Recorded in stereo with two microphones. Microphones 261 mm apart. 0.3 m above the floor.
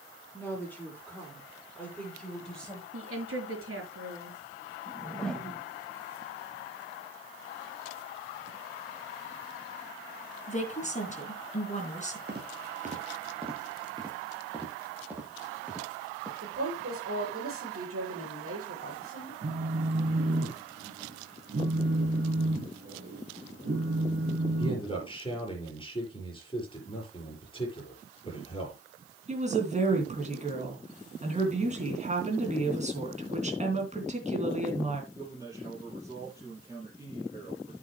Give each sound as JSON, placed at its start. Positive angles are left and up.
{"t": 0.3, "sound": "a woman speaking", "side_deg": 10, "distance_m": 7.5}
{"t": 2.9, "sound": "a woman speaking", "side_deg": -60, "distance_m": 5.5}
{"t": 4.9, "sound": "a whoosh", "side_deg": 5, "distance_m": 1.4}
{"t": 10.5, "sound": "a woman speaking", "side_deg": 30, "distance_m": 3.0}
{"t": 12.3, "sound": "footsteps", "side_deg": -40, "distance_m": 3.5}
{"t": 16.4, "sound": "a woman speaking", "side_deg": -60, "distance_m": 7.5}
{"t": 19.4, "sound": "a phone buzzing", "side_deg": -50, "distance_m": 4.5}
{"t": 24.6, "sound": "a man speaking", "side_deg": 20, "distance_m": 6.5}
{"t": 29.3, "sound": "a woman speaking", "side_deg": -30, "distance_m": 3.5}
{"t": 35.1, "sound": "a man speaking", "side_deg": -15, "distance_m": 6.5}